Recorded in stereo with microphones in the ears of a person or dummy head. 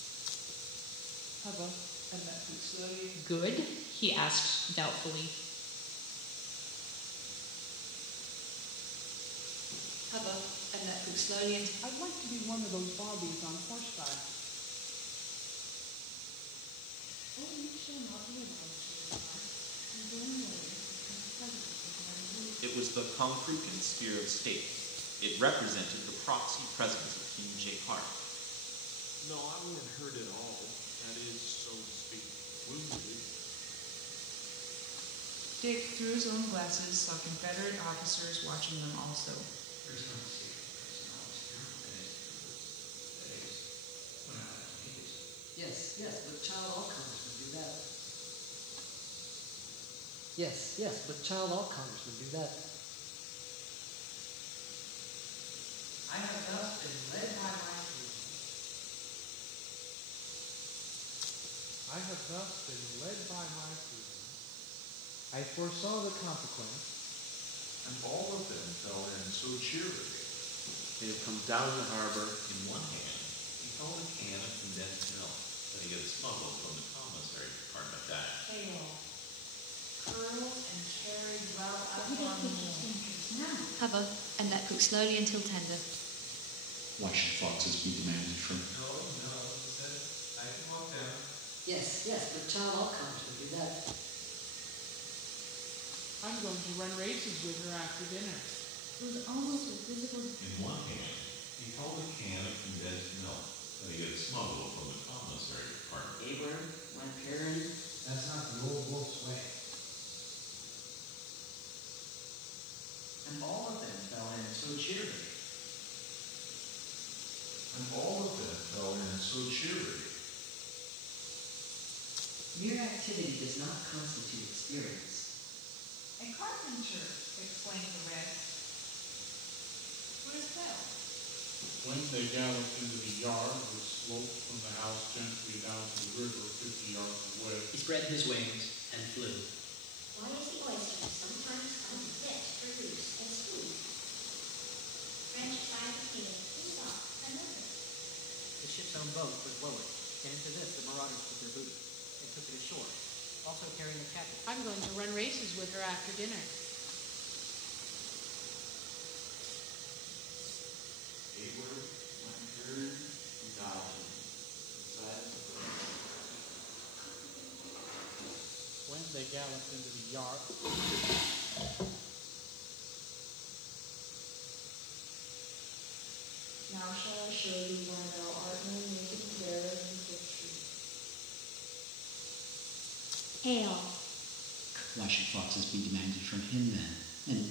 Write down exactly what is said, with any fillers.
Hubba. And that food slowly. Good? He asked doubtfully. Hubba. And that food slowly. I'd like to be one of those Barbies on horseback. Oh, you shall not be allowed to It was the concreted sphere of state. It represented the proxy presence of King Jehart. No, I wouldn't hurt at all. That is, so to speak, wounded. Dick, through his own glasses, saw Confederate officers watching them also. There's no secret personalities now. That is, when I was Yes, yes, but child all Congressmen do that. Yes, yes, but child all Congressmen do that. I have thus been led by my feelings. I have thus been led by my feelings. I foresaw the consequence. And all of them fell in so cheerily. They had come down the harbor. In one hand, he held a can of condensed milk that he had smuggled from the commissary department that Hail. Curled and carried well up on the moor. Hover and let cook slowly until tender. Why should foxes be demanded from? No, no, he said. I can walk down. Yes, yes, but child all comes to do that. I'm going to run races with her after dinner. It was almost as visible. In one hand, he held a can of condensed milk that he had smuggled from the commissary department. Abram, my parent. That's not the old wolf's way. And all of them fell in so cheerily. And all of them fell in so cheerily. Mere activity does not constitute experience. A carpenter, explained the rest. What is that? When they galloped into the yard, which sloped from the house gently down to the river fifty yards away, he spread his wings and flew. Why is the oyster sometimes unfit for use as food? French fried potato, Rudolph, another. The ship's own boat was lowered, and into this the marauders put their booty. They took it ashore, also carrying the captain. I'm going to run races with her after dinner. Edward, my parent, and Dodgen, beside the road. When they galloped into the yard. Now shall I show thee why thou art no naked bearer in victory. Hail. Why should foxes be demanded from him then, and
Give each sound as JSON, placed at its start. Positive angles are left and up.
{"t": 1.4, "sound": "a woman speaking", "side_deg": -10, "distance_m": 0.7}
{"t": 3.1, "sound": "a woman speaking", "side_deg": 25, "distance_m": 0.9}
{"t": 10.1, "sound": "a woman speaking", "side_deg": -80, "distance_m": 1.6}
{"t": 11.8, "sound": "a woman speaking", "side_deg": 10, "distance_m": 1.0}
{"t": 17.4, "sound": "a woman speaking", "side_deg": 60, "distance_m": 2.0}
{"t": 22.6, "sound": "a man speaking", "side_deg": -80, "distance_m": 0.8}
{"t": 29.2, "sound": "a man speaking", "side_deg": 65, "distance_m": 1.0}
{"t": 35.6, "sound": "a woman speaking", "side_deg": -75, "distance_m": 1.1}
{"t": 39.8, "sound": "a man speaking", "side_deg": -85, "distance_m": 5.0}
{"t": 45.6, "sound": "a man speaking", "side_deg": 75, "distance_m": 2.5}
{"t": 50.4, "sound": "a man speaking", "side_deg": -30, "distance_m": 0.9}
{"t": 56.1, "sound": "a man speaking", "side_deg": 85, "distance_m": 5.0}
{"t": 61.9, "sound": "a man speaking", "side_deg": -20, "distance_m": 0.9}
{"t": 65.3, "sound": "a man speaking", "side_deg": 40, "distance_m": 0.6}
{"t": 67.8, "sound": "a man speaking", "side_deg": 90, "distance_m": 1.5}
{"t": 71.0, "sound": "a man speaking", "side_deg": -20, "distance_m": 1.2}
{"t": 72.5, "sound": "a man speaking", "side_deg": 70, "distance_m": 2.0}
{"t": 78.4, "sound": "a woman speaking", "side_deg": -70, "distance_m": 3.5}
{"t": 82.0, "sound": "a woman speaking", "side_deg": 50, "distance_m": 1.8}
{"t": 83.8, "sound": "a woman speaking", "side_deg": -80, "distance_m": 0.6}
{"t": 87.0, "sound": "a man speaking", "side_deg": -60, "distance_m": 1.5}
{"t": 88.7, "sound": "a man speaking", "side_deg": 85, "distance_m": 5.0}
{"t": 91.7, "sound": "a man speaking", "side_deg": -75, "distance_m": 3.0}
{"t": 96.2, "sound": "a woman speaking", "side_deg": -5, "distance_m": 0.8}
{"t": 99.0, "sound": "a woman speaking", "side_deg": -50, "distance_m": 1.9}
{"t": 100.4, "sound": "a man speaking", "side_deg": 55, "distance_m": 3.0}
{"t": 106.2, "sound": "a man speaking", "side_deg": 75, "distance_m": 3.5}
{"t": 108.0, "sound": "a man speaking", "side_deg": -30, "distance_m": 3.0}
{"t": 113.2, "sound": "a man speaking", "side_deg": 70, "distance_m": 3.0}
{"t": 117.7, "sound": "a man speaking", "side_deg": -90, "distance_m": 5.0}
{"t": 122.5, "sound": "a man speaking", "side_deg": -75, "distance_m": 3.0}
{"t": 126.2, "sound": "a woman speaking", "side_deg": 40, "distance_m": 2.0}
{"t": 130.2, "sound": "a woman speaking", "side_deg": -85, "distance_m": 1.8}
{"t": 131.8, "sound": "a man speaking", "side_deg": -60, "distance_m": 3.5}
{"t": 137.7, "sound": "a man speaking", "side_deg": 70, "distance_m": 2.0}
{"t": 140.1, "sound": "a woman speaking", "side_deg": -80, "distance_m": 4.0}
{"t": 145.3, "sound": "a woman speaking", "side_deg": -80, "distance_m": 4.5}
{"t": 148.6, "sound": "a man speaking", "side_deg": 60, "distance_m": 1.0}
{"t": 154.5, "sound": "a woman speaking", "side_deg": 0, "distance_m": 0.8}
{"t": 161.3, "sound": "a man speaking", "side_deg": -75, "distance_m": 3.0}
{"t": 165.3, "sound": "a sliding door", "side_deg": 75, "distance_m": 4.0}
{"t": 168.9, "sound": "a man speaking", "side_deg": -20, "distance_m": 0.8}
{"t": 170.5, "sound": "a drawer", "side_deg": 20, "distance_m": 0.8}
{"t": 176.7, "sound": "a woman speaking", "side_deg": -75, "distance_m": 3.0}
{"t": 183.4, "sound": "a woman speaking", "side_deg": 40, "distance_m": 0.7}
{"t": 184.9, "sound": "a man speaking", "side_deg": -55, "distance_m": 1.4}